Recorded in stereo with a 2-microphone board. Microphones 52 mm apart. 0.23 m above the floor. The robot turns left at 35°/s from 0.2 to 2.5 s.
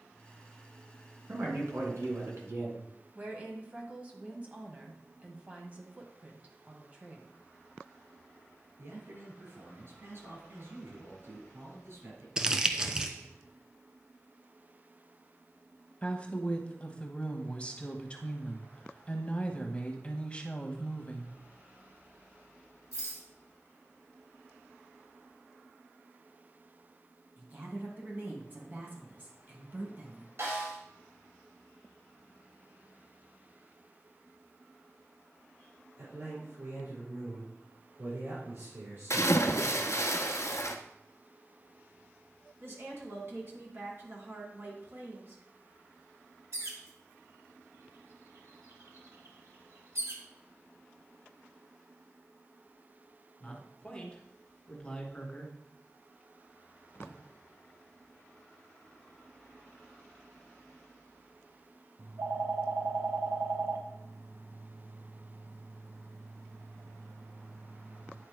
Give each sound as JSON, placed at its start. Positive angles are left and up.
{"t": 1.3, "sound": "a man speaking", "azimuth_deg": -55, "distance_m": 2.0}
{"t": 3.1, "sound": "a woman speaking", "side_deg": -30, "distance_m": 1.3}
{"t": 8.8, "sound": "a man speaking", "side_deg": -60, "distance_m": 3.5}
{"t": 12.4, "sound": "crumpling", "side_deg": -15, "distance_m": 0.7}
{"t": 16.0, "sound": "a woman speaking", "side_deg": 20, "distance_m": 1.0}
{"t": 22.9, "sound": "a rattle", "side_deg": -70, "distance_m": 3.5}
{"t": 27.4, "sound": "a woman speaking", "side_deg": -35, "distance_m": 1.8}
{"t": 30.4, "sound": "a snare drum", "side_deg": -60, "distance_m": 3.0}
{"t": 36.0, "sound": "a man speaking", "side_deg": -70, "distance_m": 4.0}
{"t": 39.1, "sound": "a splash", "side_deg": 80, "distance_m": 0.9}
{"t": 42.6, "sound": "a woman speaking", "side_deg": -50, "distance_m": 2.5}
{"t": 46.5, "sound": "a bird", "side_deg": -60, "distance_m": 1.2}
{"t": 53.4, "sound": "a man speaking", "side_deg": 15, "distance_m": 2.0}
{"t": 57.0, "sound": "a drawer", "side_deg": 50, "distance_m": 1.1}
{"t": 62.0, "sound": "a phone ringing", "side_deg": -50, "distance_m": 0.8}